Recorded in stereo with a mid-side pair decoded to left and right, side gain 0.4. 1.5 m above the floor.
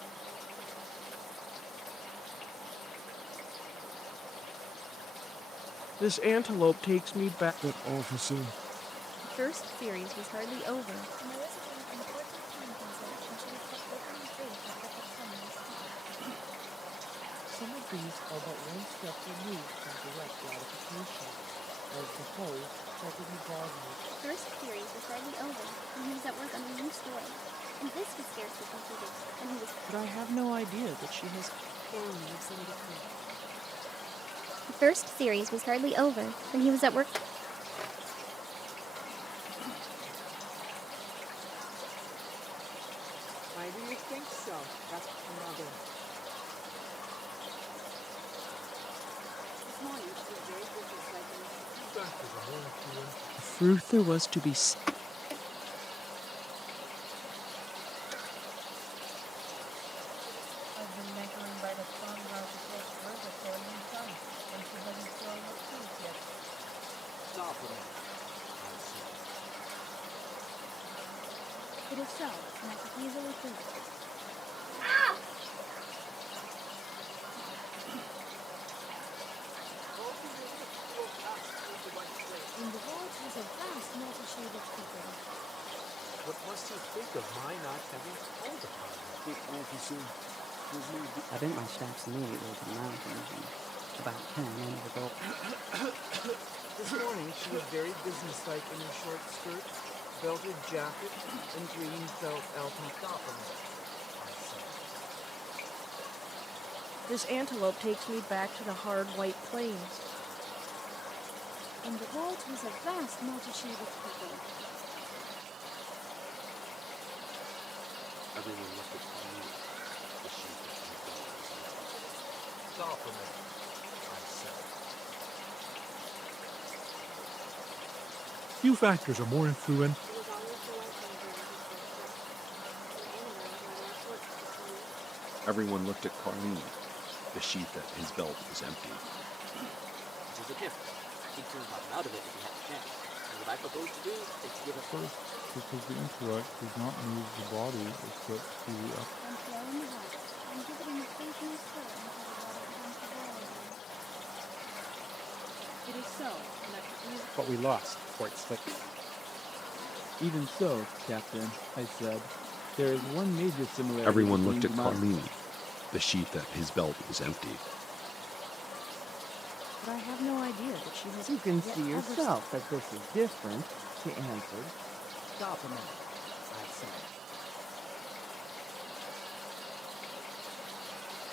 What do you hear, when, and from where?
6.0 s a woman speaking: 35° left
7.6 s a man speaking: 35° right
9.2 s a woman speaking: 15° left
11.2 s a woman speaking: 40° right
17.5 s a woman speaking: 35° right
24.1 s a woman speaking: 15° right
29.9 s a woman speaking: 65° right
31.9 s a woman speaking: 40° left
34.7 s a woman speaking: 50° right
37.1 s a clink: straight ahead
43.5 s a woman speaking: 15° right
49.7 s a woman speaking: 30° right
51.8 s a man speaking: 55° left
53.4 s a woman speaking: 10° left
54.9 s a pop: straight ahead
60.8 s a woman speaking: 55° right
67.3 s a man speaking: 55° left
71.9 s a woman speaking: 45° left
74.8 s a shout: 40° right
80.0 s a man speaking: 70° right
82.6 s a woman speaking: 40° left
86.2 s a man speaking: 15° left
89.2 s a man speaking: 15° left
91.3 s a man speaking: 40° right
95.2 s a cough: 65° right
96.8 s a woman speaking: 40° left
103.0 s a man speaking: 70° left
107.1 s a woman speaking: 20° right
111.8 s a woman speaking: 20° left
118.3 s a man speaking: 60° right
122.8 s a man speaking: 55° left
128.6 s a man speaking: 30° right
130.1 s a woman speaking: 50° right
135.5 s a man speaking: 5° right
140.3 s a man speaking: 35° right
144.9 s a man speaking: 50° left
149.2 s a woman speaking: 25° left
155.9 s a woman speaking: 40° right
157.4 s a man speaking: 25° right
158.7 s a snare drum: 5° left
160.2 s a man speaking: 10° left
164.1 s a man speaking: 15° left
169.8 s a woman speaking: 65° left
171.3 s a woman speaking: 35° right
175.4 s a man speaking: 60° left